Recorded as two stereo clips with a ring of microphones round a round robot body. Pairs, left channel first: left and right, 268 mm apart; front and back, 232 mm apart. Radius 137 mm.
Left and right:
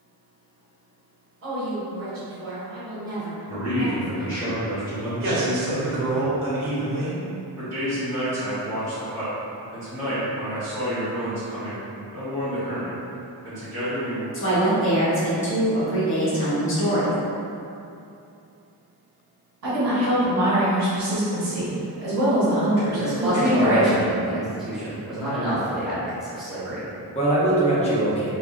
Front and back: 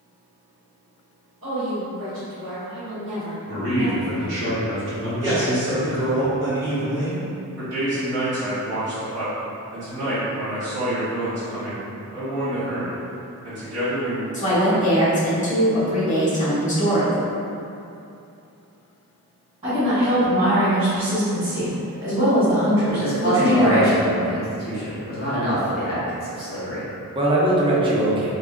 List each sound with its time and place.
1.4 s a woman speaking: 135° right, 1.8 m
3.5 s a man speaking: 170° right, 1.8 m
5.2 s a man speaking: 110° right, 1.4 m
7.6 s a man speaking: 175° right, 1.9 m
14.3 s a woman speaking: 55° left, 1.4 m
19.6 s a woman speaking: 115° right, 2.0 m
22.9 s a man speaking: 5° right, 1.4 m
27.1 s a man speaking: 130° left, 0.8 m